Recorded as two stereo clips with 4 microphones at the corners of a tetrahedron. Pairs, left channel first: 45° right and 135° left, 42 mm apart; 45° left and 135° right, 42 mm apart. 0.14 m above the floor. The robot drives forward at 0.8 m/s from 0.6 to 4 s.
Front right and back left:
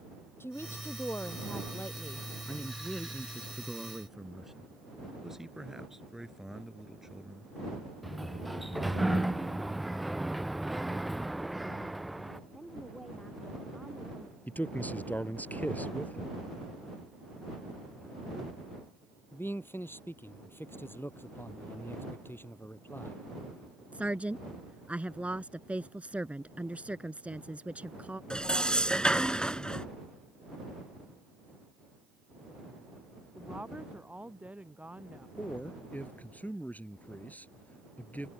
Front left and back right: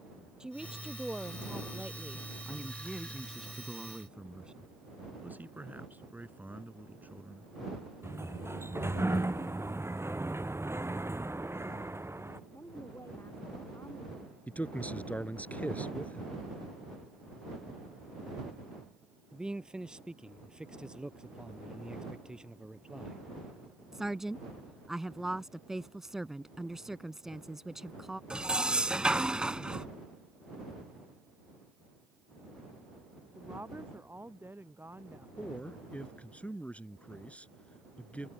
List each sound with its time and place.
0.4 s a woman speaking: 60° right; by 2.3 s 75° right
2.5 s a man speaking: 25° right; by 4.7 s 150° right
5.2 s a man speaking: 145° right
8.0 s a sliding door: 130° right
12.5 s a woman speaking: 45° left
14.5 s a man speaking: straight ahead
19.3 s a man speaking: 65° right
23.9 s a woman speaking: 155° left
28.3 s dishes clattering: 90° right
33.4 s a woman speaking: 165° right
35.4 s a man speaking: 5° right